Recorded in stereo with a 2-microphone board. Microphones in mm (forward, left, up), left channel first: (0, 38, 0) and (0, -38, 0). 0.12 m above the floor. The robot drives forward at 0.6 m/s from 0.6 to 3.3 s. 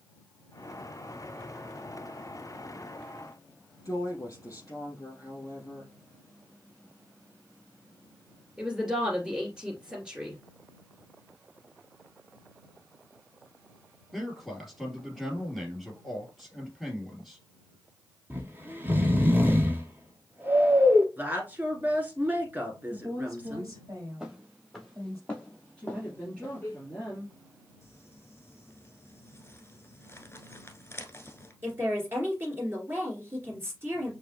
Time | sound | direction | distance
3.9 | a woman speaking | 45° left (ahead or behind) | 3 m
8.6 | a woman speaking | 5° right (ahead or behind) | 2 m
14.1 | a man speaking | centre (ahead or behind) | 3 m
18.3 | snoring | 25° right (ahead or behind) | 1.1 m
21.2 | a woman speaking | 25° right (ahead or behind) | 1.3 m
22.9 | a woman speaking | 50° right (ahead or behind) | 2 m
24.2 | footsteps | 10° right (ahead or behind) | 1.9 m
25.8 | a woman speaking | 10° left (ahead or behind) | 2 m
27.8 | crumpling | 30° left (ahead or behind) | 0.9 m
31.6 | a woman speaking | 30° right (ahead or behind) | 2 m